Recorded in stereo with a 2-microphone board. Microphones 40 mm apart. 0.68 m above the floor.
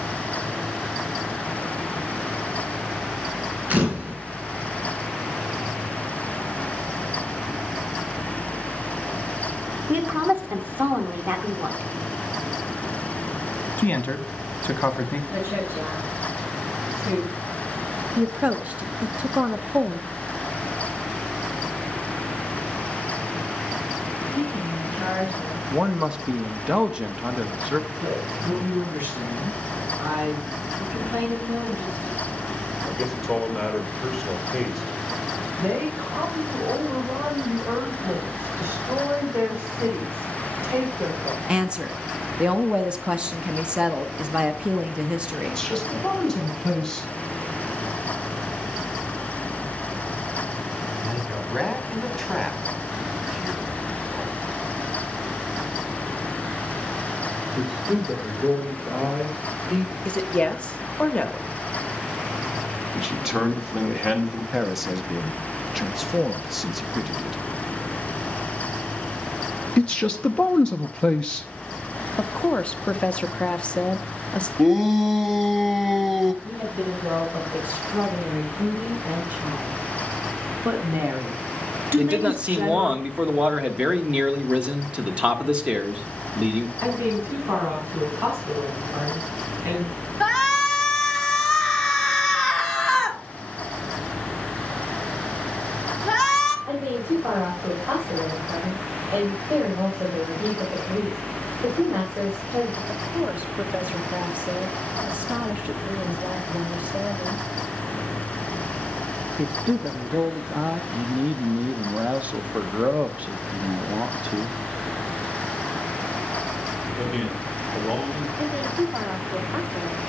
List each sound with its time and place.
3.7 s a camera shutter: 45° right (ahead or behind), 2 m
9.9 s a woman speaking: 50° right (ahead or behind), 1.7 m
13.8 s a man speaking: 50° left (ahead or behind), 1.0 m
15.3 s a woman speaking: 85° right, 6 m
18.2 s a woman speaking: 35° right (ahead or behind), 0.8 m
24.4 s a woman speaking: 45° right (ahead or behind), 6.5 m
25.7 s a man speaking: 25° right (ahead or behind), 0.9 m
28.0 s a man speaking: 60° right (ahead or behind), 7.5 m
30.8 s a woman speaking: 80° right, 7 m
32.9 s a man speaking: centre (ahead or behind), 2 m
35.6 s a woman speaking: 75° right (ahead or behind), 4.5 m
41.5 s a woman speaking: 25° right (ahead or behind), 0.7 m
45.4 s a man speaking: 10° left (ahead or behind), 3.5 m
51.0 s a man speaking: centre (ahead or behind), 4 m
57.5 s a man speaking: 10° right (ahead or behind), 1.9 m
60.0 s a woman speaking: 30° left (ahead or behind), 1.0 m
62.9 s a man speaking: 15° right (ahead or behind), 1.6 m
64.5 s a man speaking: 5° right (ahead or behind), 0.7 m
69.8 s a man speaking: 20° left (ahead or behind), 0.5 m
72.2 s a woman speaking: 30° left (ahead or behind), 0.6 m
74.6 s a shout: 5° right (ahead or behind), 0.8 m
76.4 s a woman speaking: 45° right (ahead or behind), 4.5 m
80.7 s a woman speaking: 60° right (ahead or behind), 1.6 m
82.0 s a man speaking: 25° right (ahead or behind), 1.1 m
86.8 s a woman speaking: 70° right (ahead or behind), 4.5 m
90.2 s a shout: 5° left (ahead or behind), 1.5 m
96.7 s a woman speaking: 70° right (ahead or behind), 4 m
102.9 s a woman speaking: 40° right (ahead or behind), 1.4 m
109.4 s a man speaking: 25° right (ahead or behind), 0.6 m
110.9 s a man speaking: 40° right (ahead or behind), 0.6 m
117.0 s a man speaking: 10° right (ahead or behind), 1.7 m
118.4 s a woman speaking: 45° right (ahead or behind), 1.1 m